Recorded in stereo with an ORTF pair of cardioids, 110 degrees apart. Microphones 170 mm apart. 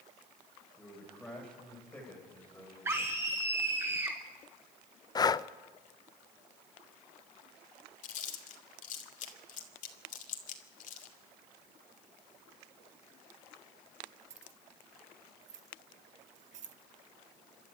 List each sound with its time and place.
0.8 s a man speaking: straight ahead, 7 m; by 2.8 s 15° left, 7 m
2.9 s a scream: 15° right, 1.6 m
5.2 s breathing: 25° left, 0.5 m
8.0 s chewing: 55° left, 2.5 m
14.3 s keys jangling: 50° right, 1.2 m